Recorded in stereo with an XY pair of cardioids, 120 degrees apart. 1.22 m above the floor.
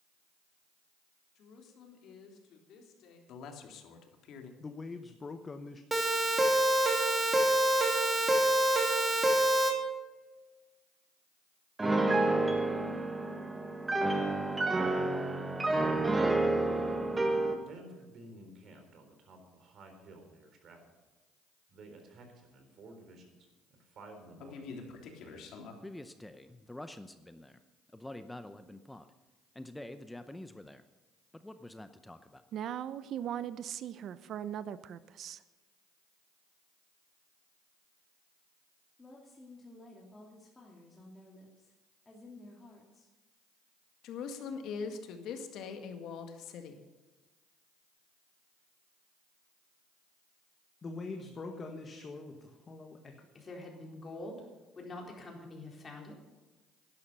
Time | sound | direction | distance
1.4 | a woman speaking | 55° left | 3 m
3.3 | a man speaking | 65° left | 2.5 m
4.6 | a man speaking | 25° left | 0.8 m
5.9 | a siren | 20° right | 2.5 m
11.8 | a piano | 15° right | 1.6 m
17.7 | a man speaking | 50° right | 4 m
24.4 | a man speaking | 65° left | 3.5 m
25.8 | a man speaking | 5° left | 0.6 m
32.5 | a woman speaking | 55° right | 0.7 m
39.0 | a woman speaking | 15° left | 2.5 m
44.0 | a woman speaking | 70° left | 2 m
50.8 | a man speaking | 30° left | 1.6 m
53.4 | a woman speaking | 25° left | 4 m